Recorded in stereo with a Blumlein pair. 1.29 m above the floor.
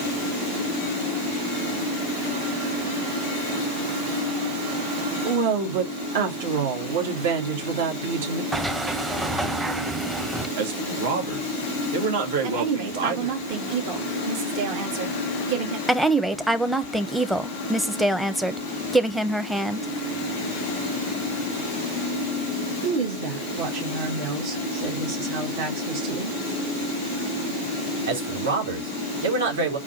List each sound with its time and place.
5.2 s a woman speaking: 55° right, 2.5 m
8.5 s a sliding door: 5° right, 1.1 m
10.6 s a man speaking: 60° right, 3 m
12.4 s a woman speaking: 45° right, 3 m
15.9 s a woman speaking: straight ahead, 1.0 m
22.8 s a woman speaking: 45° right, 2 m
28.1 s a man speaking: 60° right, 3.5 m